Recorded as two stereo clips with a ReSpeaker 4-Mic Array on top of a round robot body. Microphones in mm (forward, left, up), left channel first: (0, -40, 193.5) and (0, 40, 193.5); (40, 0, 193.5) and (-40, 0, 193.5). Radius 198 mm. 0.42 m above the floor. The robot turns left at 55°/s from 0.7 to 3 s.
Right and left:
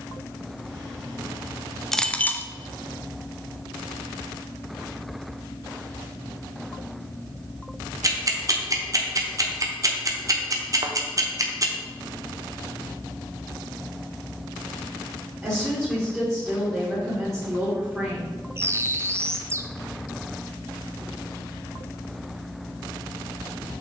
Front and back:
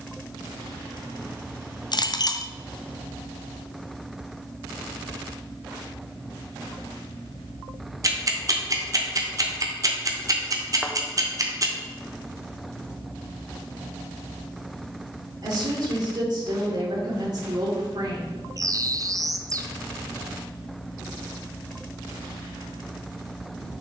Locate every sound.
1.9 s a clink: 5° right, 0.6 m; by 2.5 s 40° right, 0.6 m
8.0 s ticking: 135° left, 1.0 m
10.8 s a thud: 90° left, 0.7 m
15.4 s a woman speaking: straight behind, 2.5 m
18.6 s a bird: 145° left, 0.6 m